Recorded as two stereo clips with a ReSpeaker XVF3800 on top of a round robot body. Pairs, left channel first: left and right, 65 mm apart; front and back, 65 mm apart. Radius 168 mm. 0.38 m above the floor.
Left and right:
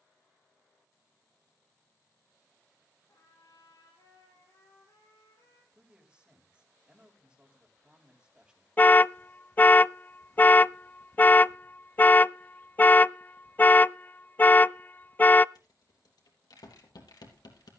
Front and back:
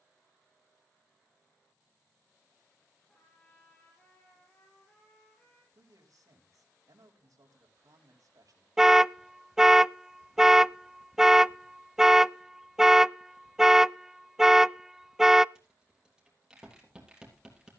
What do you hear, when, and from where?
3.1 s a trumpet: 65° left, 10 m
5.7 s a man speaking: 165° right, 3.5 m
8.8 s an alarm: 100° left, 0.5 m
15.6 s a rattle: 100° left, 3 m